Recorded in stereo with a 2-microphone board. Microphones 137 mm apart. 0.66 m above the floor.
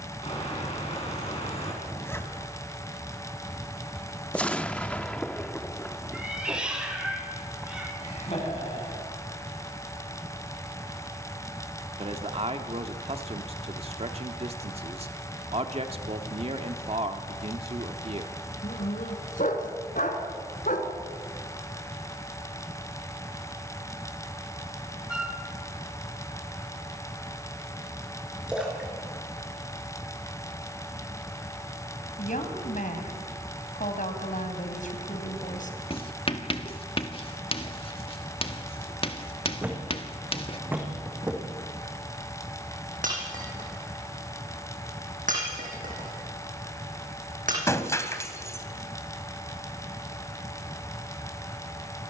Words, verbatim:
But as the eye grows accustomed to the stretching distances, objects both near and far begin to appear. "Young man," called out the landlady's recruiting voice.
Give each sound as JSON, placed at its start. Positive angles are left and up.
{"t": 0.2, "sound": "a bird", "side_deg": 45, "distance_m": 7.0}
{"t": 1.8, "sound": "a zipper", "side_deg": 20, "distance_m": 3.0}
{"t": 4.3, "sound": "an explosion", "side_deg": 10, "distance_m": 1.0}
{"t": 6.1, "sound": "a cat meowing", "side_deg": -5, "distance_m": 4.0}
{"t": 8.0, "sound": "laughter", "side_deg": 50, "distance_m": 7.0}
{"t": 12.0, "sound": "a man speaking", "side_deg": -45, "distance_m": 1.9}
{"t": 18.6, "sound": "a dog barking", "side_deg": 75, "distance_m": 3.0}
{"t": 25.1, "sound": "a flute", "side_deg": -5, "distance_m": 3.0}
{"t": 28.5, "sound": "a splash", "side_deg": -5, "distance_m": 8.0}
{"t": 32.2, "sound": "a woman speaking", "side_deg": 70, "distance_m": 4.0}
{"t": 35.9, "sound": "writing", "side_deg": 40, "distance_m": 1.4}
{"t": 39.6, "sound": "a thud", "side_deg": -10, "distance_m": 5.0}
{"t": 43.0, "sound": "breaking glass", "side_deg": -75, "distance_m": 7.0}
{"t": 47.7, "sound": "breaking glass", "side_deg": 20, "distance_m": 2.0}